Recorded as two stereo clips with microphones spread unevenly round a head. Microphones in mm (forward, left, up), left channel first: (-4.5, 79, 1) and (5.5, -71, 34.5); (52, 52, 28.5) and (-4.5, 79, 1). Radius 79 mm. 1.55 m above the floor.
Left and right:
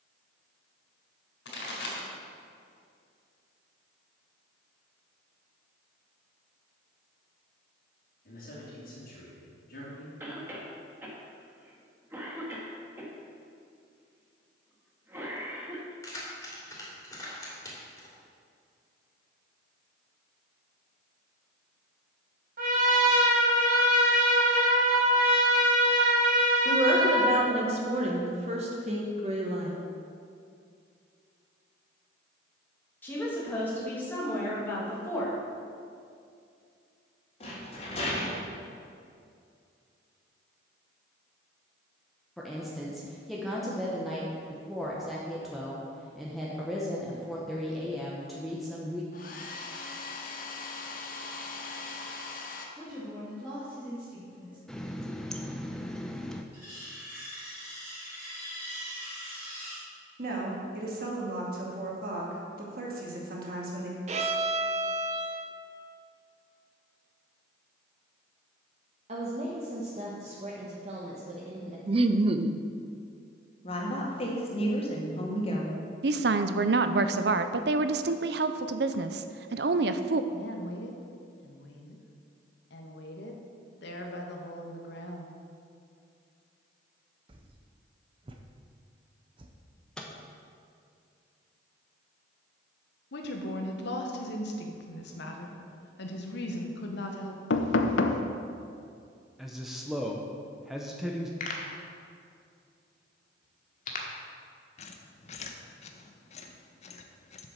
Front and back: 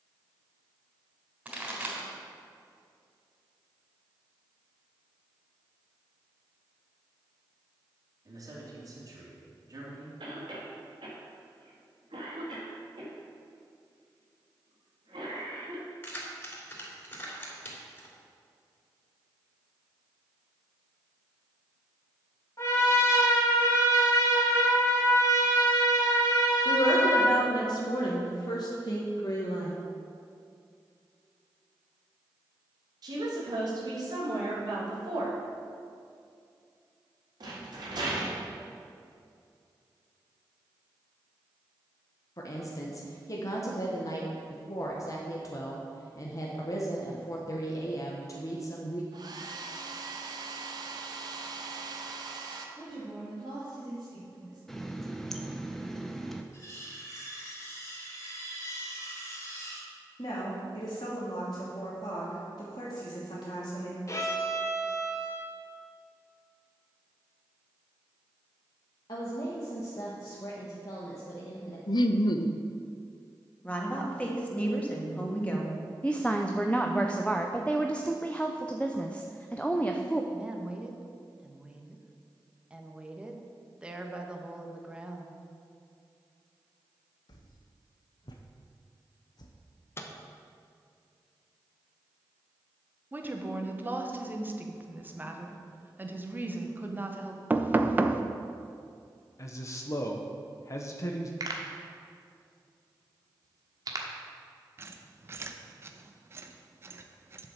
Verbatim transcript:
In the seventeenth century, Germany We were up and about next morning with the first faint grey light. She was supposed to be somewhere about the fort. For instance, he had gone to bed the night before exactly at twelve and had arisen at four thirty a.m. to read some re- Butterworth had lost his instinct for this. No, it is seldom locked till four o'clock. The clerk sees it sometimes when they... I was making some stuff to squirt into filaments for the internet. Right about face, neighbors, and home we go. These signs were not works of art, but they were distinctly helpful to business, and only a fool... The man waited and waited and waited there by the hole in the ground. Winterbourne had lost his instinct in this matter, and his reason could not help. As this slow, hesitating...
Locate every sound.
1.4 s a pop: 80° left, 3.5 m
8.2 s a man speaking: 125° left, 3.5 m
10.2 s a cough: 160° right, 2 m
16.0 s keys jangling: 20° left, 3 m
22.6 s a trumpet: 65° right, 3 m
26.6 s a woman speaking: 35° right, 1.5 m
33.0 s a woman speaking: 170° left, 2.5 m
37.4 s a rattle: 150° left, 3.5 m
42.4 s a woman speaking: 5° left, 1.2 m
49.1 s a hair dryer: 135° left, 1.1 m
52.8 s a woman speaking: 165° right, 3 m
54.7 s a running tap: 15° right, 0.6 m
56.5 s cutlery clinking: 15° right, 3 m
60.2 s a woman speaking: 60° right, 2.5 m
64.1 s a violin: 50° right, 0.7 m
69.1 s a woman speaking: 45° right, 1.2 m
71.9 s laughter: 30° right, 0.5 m
73.6 s a woman speaking: 40° left, 2 m
76.0 s a woman speaking: 105° right, 0.6 m
80.3 s a woman speaking: 70° left, 1.4 m
87.3 s a whoosh: 30° right, 0.8 m
90.0 s a microwave: 5° left, 1.0 m
93.1 s a woman speaking: 95° left, 1.4 m
97.5 s knocking: 80° left, 0.7 m
99.4 s a man speaking: straight ahead, 0.8 m
101.4 s a pop: 125° left, 1.3 m
104.8 s a squeak: 95° left, 0.7 m